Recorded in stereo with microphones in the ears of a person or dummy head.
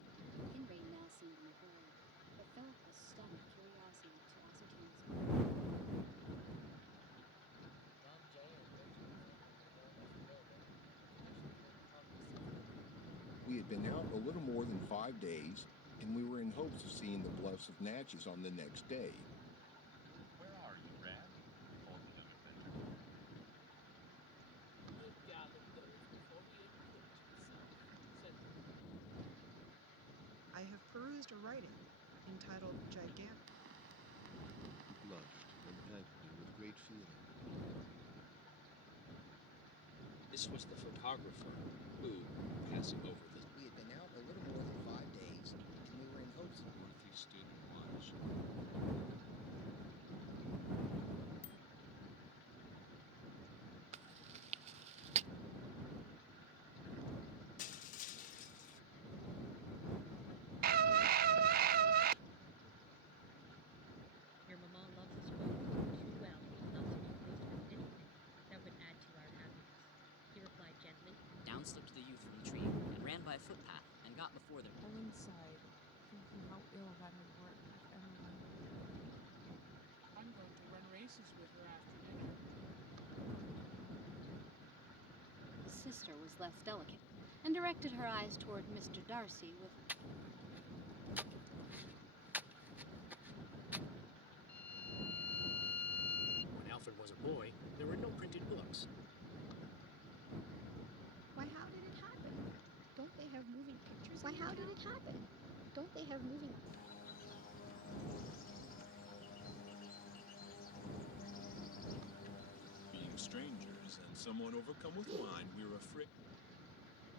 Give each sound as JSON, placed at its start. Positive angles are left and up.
{"t": 0.5, "sound": "a woman speaking", "side_deg": -40}
{"t": 8.0, "sound": "a man speaking", "side_deg": 30}
{"t": 13.4, "sound": "a man speaking", "side_deg": 35}
{"t": 20.4, "sound": "a man speaking", "side_deg": -20}
{"t": 25.0, "sound": "a woman speaking", "side_deg": 30}
{"t": 30.5, "sound": "a woman speaking", "side_deg": -70}
{"t": 33.5, "sound": "a pop", "side_deg": -75}
{"t": 34.9, "sound": "a man speaking", "side_deg": 0}
{"t": 40.3, "sound": "a man speaking", "side_deg": 45}
{"t": 43.5, "sound": "a man speaking", "side_deg": 35}
{"t": 46.7, "sound": "a man speaking", "side_deg": 45}
{"t": 51.4, "sound": "a bicycle bell", "side_deg": 40}
{"t": 53.9, "sound": "chewing", "side_deg": -35}
{"t": 57.6, "sound": "crushing", "side_deg": 40}
{"t": 60.6, "sound": "a scream", "side_deg": -40}
{"t": 64.5, "sound": "a woman speaking", "side_deg": -5}
{"t": 71.5, "sound": "a man speaking", "side_deg": 75}
{"t": 74.8, "sound": "a woman speaking", "side_deg": 15}
{"t": 80.2, "sound": "a woman speaking", "side_deg": -55}
{"t": 85.7, "sound": "a woman speaking", "side_deg": -10}
{"t": 89.9, "sound": "breathing", "side_deg": -10}
{"t": 94.5, "sound": "a violin", "side_deg": 10}
{"t": 96.5, "sound": "a man speaking", "side_deg": 70}
{"t": 101.4, "sound": "a woman speaking", "side_deg": -65}
{"t": 104.2, "sound": "a woman speaking", "side_deg": -20}
{"t": 106.7, "sound": "a bird", "side_deg": 45}
{"t": 112.9, "sound": "a man speaking", "side_deg": 90}
{"t": 115.0, "sound": "a whoosh", "side_deg": -35}